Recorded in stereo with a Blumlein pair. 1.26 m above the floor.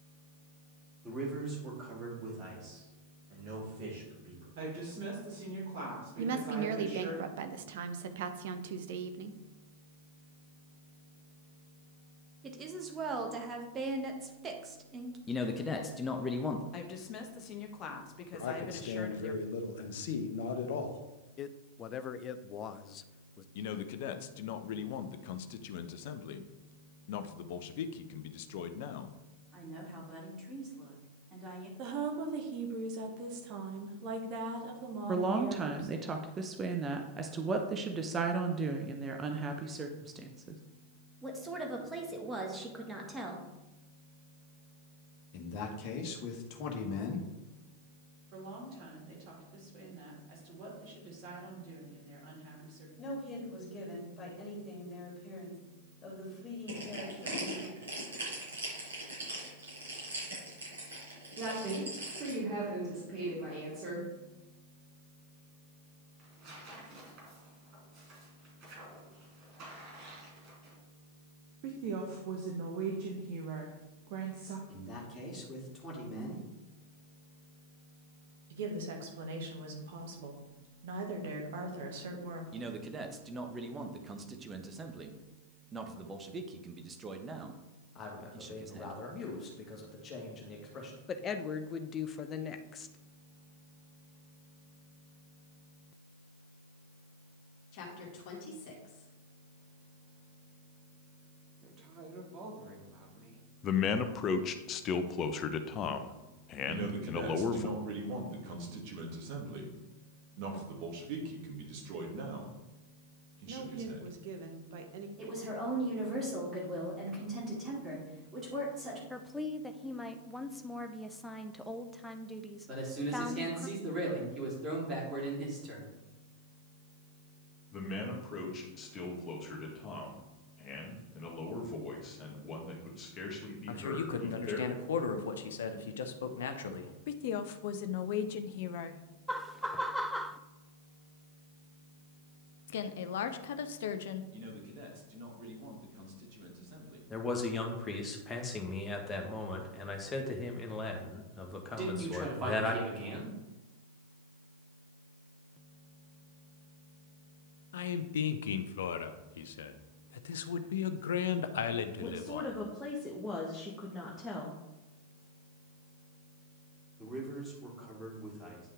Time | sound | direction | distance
1.0 | a man speaking | 10° right | 3 m
4.6 | a woman speaking | 55° right | 3.5 m
6.2 | a woman speaking | 55° right | 0.8 m
12.4 | a woman speaking | 25° right | 1.4 m
15.3 | a man speaking | 15° left | 0.9 m
16.7 | a woman speaking | 30° left | 1.4 m
18.3 | a man speaking | 55° left | 1.0 m
21.4 | a man speaking | 30° left | 0.5 m
23.6 | a man speaking | 50° left | 0.7 m
29.5 | a woman speaking | 25° right | 3 m
31.8 | a woman speaking | 40° right | 1.6 m
35.1 | a woman speaking | 20° right | 0.8 m
41.2 | a woman speaking | 10° right | 1.8 m
45.3 | a man speaking | 40° left | 1.6 m
48.3 | a woman speaking | 40° right | 4 m
53.0 | a woman speaking | 20° left | 3 m
56.7 | crushing | 70° right | 3.5 m
61.4 | a woman speaking | 35° right | 3.5 m
66.2 | tearing paper | 35° right | 3 m
71.6 | a woman speaking | 45° right | 1.1 m
74.7 | a man speaking | 10° left | 2.5 m
78.5 | a woman speaking | 55° right | 1.7 m
82.5 | a man speaking | 20° right | 1.1 m
88.0 | a man speaking | 25° left | 1.6 m
91.1 | a woman speaking | 25° left | 0.8 m
97.7 | a woman speaking | 45° left | 2.0 m
101.6 | a man speaking | 30° right | 2 m
103.6 | a man speaking | 30° left | 0.8 m
106.7 | a man speaking | 45° right | 2 m
113.5 | a woman speaking | 50° right | 1.3 m
115.2 | a woman speaking | 25° right | 2.5 m
119.1 | a woman speaking | 5° left | 0.8 m
122.7 | a man speaking | 25° right | 3.5 m
127.7 | a man speaking | 25° left | 2 m
133.7 | a man speaking | 65° left | 0.8 m
137.1 | a woman speaking | 50° left | 0.6 m
139.3 | laughter | straight ahead | 0.6 m
142.7 | a woman speaking | 60° left | 0.6 m
144.3 | a man speaking | 45° right | 2.5 m
147.1 | a man speaking | 15° left | 1.5 m
151.7 | a man speaking | 30° right | 2.5 m
157.7 | a man speaking | 60° left | 0.6 m
162.0 | a woman speaking | 10° left | 1.4 m
167.0 | a man speaking | 10° right | 3 m